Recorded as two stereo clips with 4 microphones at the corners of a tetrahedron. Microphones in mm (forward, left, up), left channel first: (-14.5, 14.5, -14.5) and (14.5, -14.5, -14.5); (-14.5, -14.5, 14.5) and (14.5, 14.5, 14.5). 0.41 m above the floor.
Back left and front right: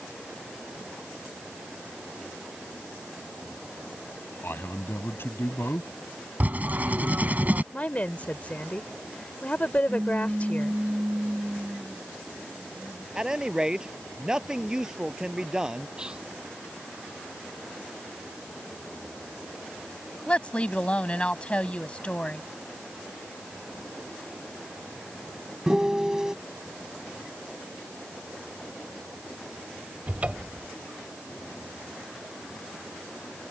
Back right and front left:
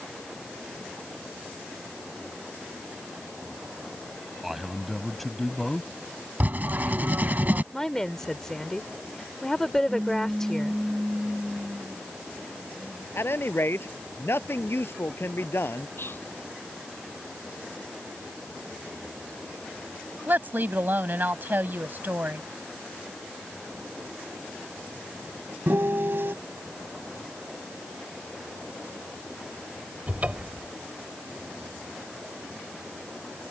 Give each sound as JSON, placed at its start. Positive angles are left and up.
{"t": 4.4, "sound": "a man speaking", "azimuth_deg": 125}
{"t": 6.4, "sound": "writing", "azimuth_deg": 0}
{"t": 7.7, "sound": "a woman speaking", "azimuth_deg": 155}
{"t": 9.9, "sound": "a pop", "azimuth_deg": -30}
{"t": 13.2, "sound": "a man speaking", "azimuth_deg": -120}
{"t": 16.0, "sound": "whispering", "azimuth_deg": -115}
{"t": 20.3, "sound": "a woman speaking", "azimuth_deg": 75}
{"t": 25.7, "sound": "a piano", "azimuth_deg": 30}
{"t": 30.1, "sound": "a cupboard door", "azimuth_deg": 0}